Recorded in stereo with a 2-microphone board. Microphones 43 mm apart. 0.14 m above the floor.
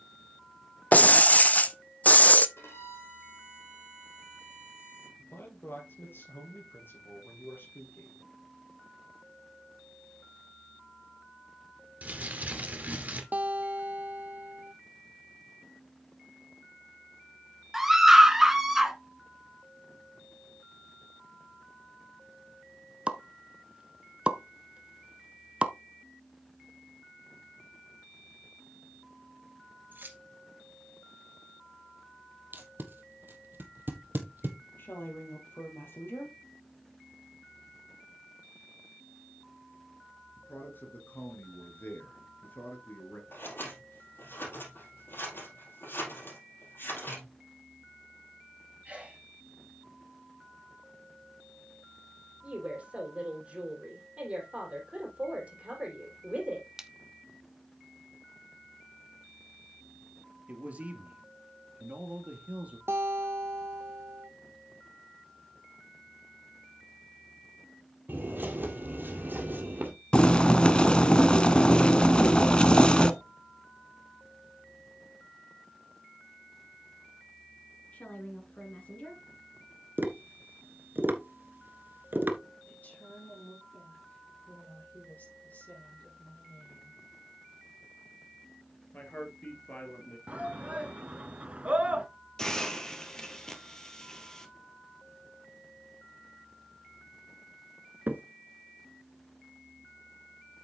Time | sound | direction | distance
0.9 | breaking glass | 35° left (ahead or behind) | 0.6 m
2.6 | a violin | 65° left (ahead or behind) | 3 m
5.2 | a man speaking | 55° left (ahead or behind) | 4 m
12.0 | crumpling | 35° right (ahead or behind) | 2.5 m
13.3 | a guitar | 40° right (ahead or behind) | 0.8 m
17.7 | a scream | 10° right (ahead or behind) | 1.6 m
23.1 | a pop | 25° right (ahead or behind) | 0.7 m
29.9 | keys jangling | 45° right (ahead or behind) | 1.9 m
32.5 | tape being pulled | 50° right (ahead or behind) | 1.5 m
34.8 | a woman speaking | 55° left (ahead or behind) | 3.5 m
40.4 | a man speaking | 50° left (ahead or behind) | 2.5 m
43.3 | scissors | 55° left (ahead or behind) | 4.5 m
48.9 | a sneeze | 30° right (ahead or behind) | 3.5 m
52.4 | a woman speaking | 30° right (ahead or behind) | 5 m
56.8 | a splash | 10° right (ahead or behind) | 0.7 m
60.5 | a man speaking | 30° right (ahead or behind) | 2.5 m
62.9 | a guitar | 70° right (ahead or behind) | 1.5 m
68.1 | a bird | 45° right (ahead or behind) | 2 m
70.1 | boiling | 25° left (ahead or behind) | 0.8 m
77.9 | a woman speaking | 30° left (ahead or behind) | 2.5 m
80.0 | tapping | 50° right (ahead or behind) | 1.5 m
82.7 | a woman speaking | 40° left (ahead or behind) | 5.5 m
88.9 | a man speaking | 40° left (ahead or behind) | 2 m
90.3 | a shout | 30° right (ahead or behind) | 1.5 m
92.4 | a hiss | 15° left (ahead or behind) | 1.4 m
98.1 | a crack | 50° right (ahead or behind) | 0.8 m